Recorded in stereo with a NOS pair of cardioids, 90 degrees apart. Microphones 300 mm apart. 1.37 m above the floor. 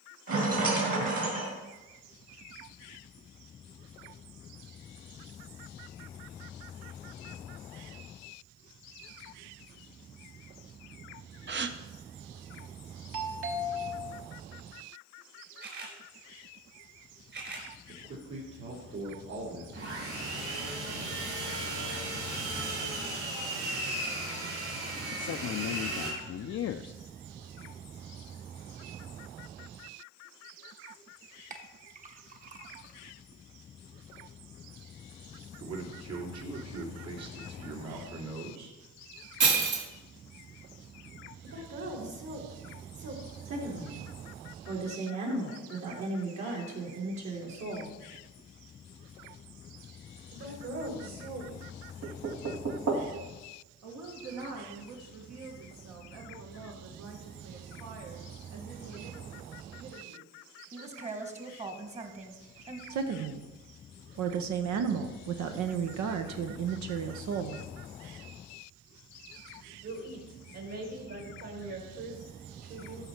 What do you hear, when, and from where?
0.3 s a rattle: 50° right, 3.5 m
11.5 s a gasp: 35° right, 0.7 m
13.1 s a doorbell: 50° right, 1.6 m
15.6 s a camera shutter: 40° right, 3 m
17.9 s a man speaking: 65° right, 3.5 m
19.7 s sawing: 50° right, 4 m
25.1 s a man speaking: 55° left, 0.5 m
31.5 s a clink: 30° right, 1.1 m
35.6 s a man speaking: 60° right, 2.5 m
39.4 s breaking glass: 55° right, 1.6 m
41.4 s a woman speaking: 55° right, 3 m
43.5 s a woman speaking: 60° right, 3.5 m
50.3 s a woman speaking: 60° right, 5.5 m
52.0 s knocking: 65° right, 1.6 m
53.8 s a woman speaking: 60° right, 1.6 m
60.7 s a woman speaking: 20° right, 1.5 m
62.9 s a woman speaking: 70° right, 0.8 m
69.8 s a woman speaking: 60° right, 5 m